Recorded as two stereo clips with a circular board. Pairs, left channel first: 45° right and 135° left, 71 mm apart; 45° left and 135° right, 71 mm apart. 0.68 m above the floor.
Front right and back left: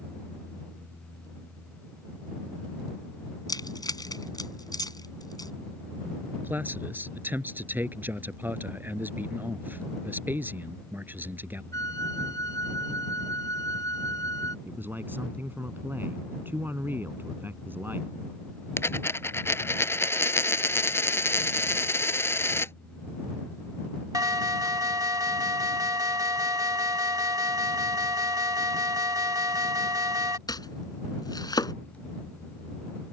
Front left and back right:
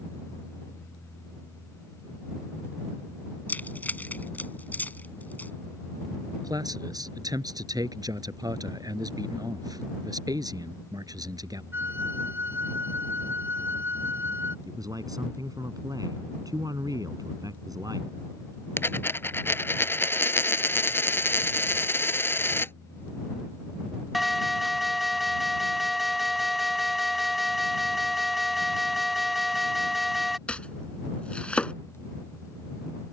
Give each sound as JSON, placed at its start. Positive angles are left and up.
{"t": 3.5, "sound": "keys jangling", "azimuth_deg": -20}
{"t": 6.4, "sound": "a man speaking", "azimuth_deg": -160}
{"t": 11.7, "sound": "a flute", "azimuth_deg": -80}
{"t": 14.7, "sound": "a man speaking", "azimuth_deg": -165}
{"t": 18.8, "sound": "a dropped coin", "azimuth_deg": 0}
{"t": 24.1, "sound": "an alarm", "azimuth_deg": 135}
{"t": 30.5, "sound": "chopping", "azimuth_deg": -30}